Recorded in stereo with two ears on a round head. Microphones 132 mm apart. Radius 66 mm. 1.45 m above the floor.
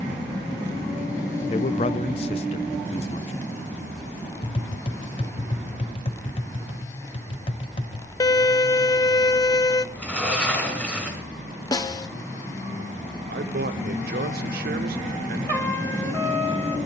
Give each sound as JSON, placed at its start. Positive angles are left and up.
{"t": 1.5, "sound": "a man speaking", "side_deg": 45, "distance_m": 0.5}
{"t": 4.4, "sound": "tapping", "side_deg": 40, "distance_m": 1.1}
{"t": 8.2, "sound": "a violin", "side_deg": 25, "distance_m": 0.5}
{"t": 9.9, "sound": "a sliding door", "side_deg": 10, "distance_m": 4.0}
{"t": 11.7, "sound": "a snare drum", "side_deg": 25, "distance_m": 0.7}
{"t": 13.3, "sound": "a man speaking", "side_deg": -75, "distance_m": 1.2}
{"t": 15.5, "sound": "a trumpet", "side_deg": 15, "distance_m": 3.5}